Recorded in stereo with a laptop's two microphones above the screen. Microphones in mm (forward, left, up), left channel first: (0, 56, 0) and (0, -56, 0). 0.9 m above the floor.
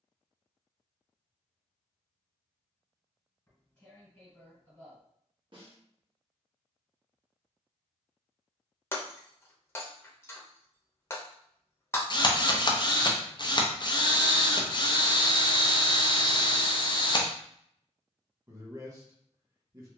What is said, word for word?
Tearing paper above. For the rest, if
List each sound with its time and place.
3.5 s tearing paper: 15° left (ahead or behind), 1.8 m
5.5 s a snare drum: 45° right (ahead or behind), 1.0 m
8.9 s breaking glass: 20° left (ahead or behind), 0.6 m
12.1 s a drill: 40° left (ahead or behind), 0.5 m
18.5 s a man speaking: 25° right (ahead or behind), 0.8 m